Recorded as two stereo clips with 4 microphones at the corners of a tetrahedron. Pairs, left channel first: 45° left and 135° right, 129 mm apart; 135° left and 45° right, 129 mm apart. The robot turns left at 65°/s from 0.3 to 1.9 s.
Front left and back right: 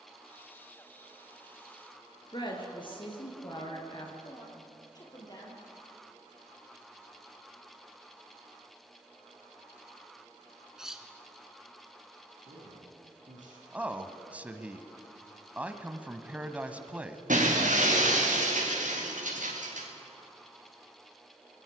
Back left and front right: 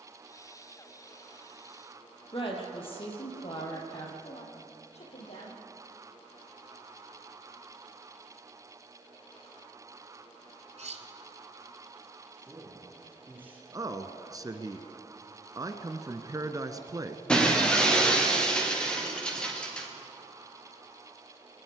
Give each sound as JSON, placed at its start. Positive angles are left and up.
{"t": 2.3, "sound": "a woman speaking", "azimuth_deg": 95, "distance_m": 4.0}
{"t": 4.2, "sound": "a woman speaking", "azimuth_deg": 105, "distance_m": 5.0}
{"t": 10.8, "sound": "cutlery clinking", "azimuth_deg": -50, "distance_m": 1.5}
{"t": 12.4, "sound": "a man speaking", "azimuth_deg": -120, "distance_m": 6.5}
{"t": 13.7, "sound": "a man speaking", "azimuth_deg": -65, "distance_m": 1.2}
{"t": 17.3, "sound": "breaking glass", "azimuth_deg": -140, "distance_m": 4.5}